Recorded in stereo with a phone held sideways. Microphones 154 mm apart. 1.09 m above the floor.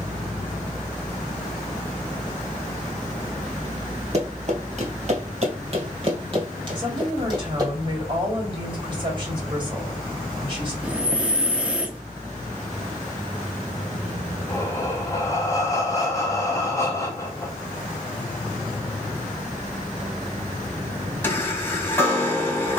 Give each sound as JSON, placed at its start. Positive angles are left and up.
{"t": 4.1, "sound": "running footsteps", "side_deg": -50, "distance_m": 1.6}
{"t": 6.8, "sound": "a woman speaking", "side_deg": -35, "distance_m": 2.0}
{"t": 10.8, "sound": "breathing", "side_deg": -10, "distance_m": 0.6}
{"t": 14.5, "sound": "breathing", "side_deg": 20, "distance_m": 0.9}
{"t": 21.2, "sound": "a chime", "side_deg": 15, "distance_m": 1.4}